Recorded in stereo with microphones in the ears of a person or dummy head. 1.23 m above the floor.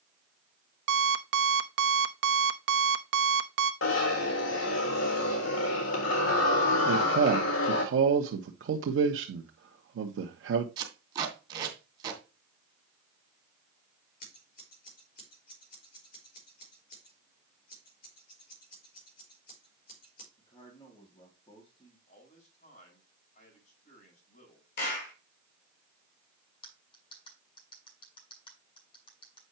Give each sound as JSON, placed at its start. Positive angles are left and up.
{"t": 0.9, "sound": "an alarm clock", "side_deg": -70, "distance_m": 0.8}
{"t": 3.8, "sound": "a zipper", "side_deg": 80, "distance_m": 1.6}
{"t": 6.8, "sound": "a man speaking", "side_deg": -70, "distance_m": 1.1}
{"t": 10.8, "sound": "tape being pulled", "side_deg": -25, "distance_m": 2.5}
{"t": 14.2, "sound": "scissors", "side_deg": 50, "distance_m": 5.0}
{"t": 20.4, "sound": "a man speaking", "side_deg": 30, "distance_m": 2.5}
{"t": 22.1, "sound": "a man speaking", "side_deg": 45, "distance_m": 6.5}
{"t": 24.8, "sound": "a clap", "side_deg": 60, "distance_m": 3.0}
{"t": 26.6, "sound": "cutlery clinking", "side_deg": 30, "distance_m": 5.5}